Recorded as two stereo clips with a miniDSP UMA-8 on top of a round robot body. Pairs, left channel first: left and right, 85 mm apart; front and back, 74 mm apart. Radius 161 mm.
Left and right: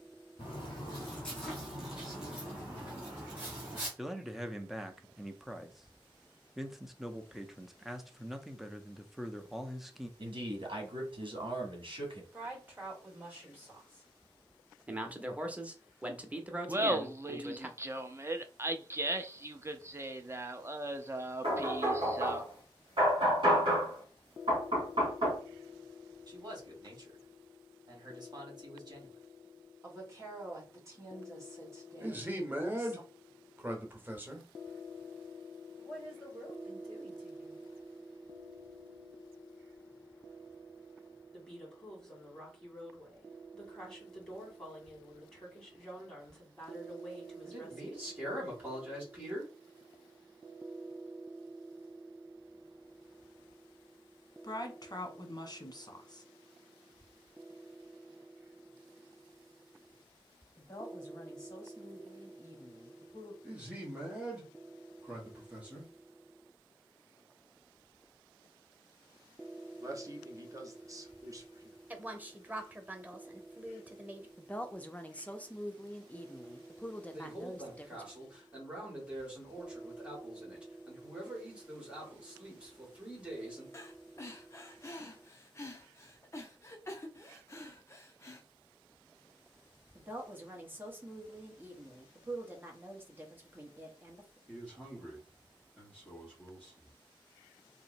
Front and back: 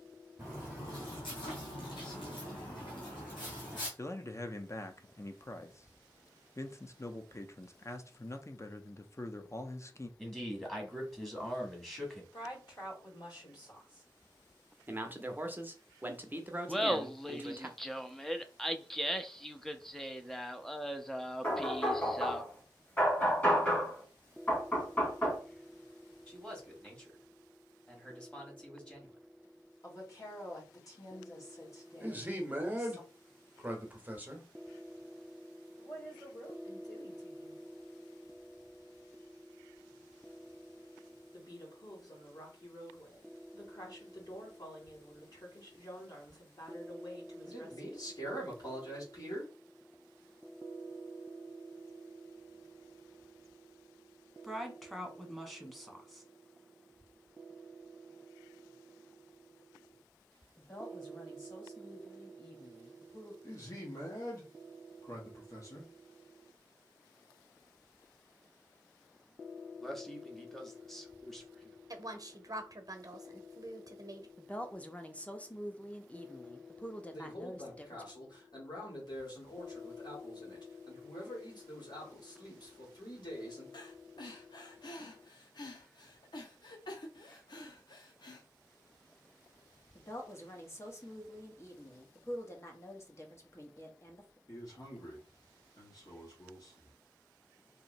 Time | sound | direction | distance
0.4 | footsteps | 95° left | 0.6 m
4.0 | a man speaking | 5° right | 0.7 m
10.2 | a man speaking | 80° right | 1.6 m
12.3 | a woman speaking | 20° right | 3 m
14.9 | a man speaking | 145° right | 0.9 m
16.7 | laughter | 80° right | 0.7 m
21.4 | knocking | 65° right | 2.5 m
26.3 | a man speaking | 70° right | 2 m
29.8 | a woman speaking | 40° right | 2.5 m
32.0 | a man speaking | 135° right | 1.3 m
35.8 | a woman speaking | 15° right | 2.5 m
41.3 | a woman speaking | 5° left | 2.5 m
47.5 | a man speaking | 20° right | 2.5 m
54.4 | a woman speaking | 90° left | 1.1 m
60.6 | a woman speaking | 40° left | 1.7 m
63.4 | a man speaking | 20° right | 1.3 m
69.8 | a man speaking | 85° right | 1.2 m
71.9 | a woman speaking | 160° right | 1.0 m
74.4 | a woman speaking | 45° left | 0.7 m
77.1 | a man speaking | 15° right | 2 m
83.7 | breathing | 30° left | 0.6 m
90.0 | a woman speaking | 30° right | 1.3 m
94.5 | a man speaking | 5° right | 1.9 m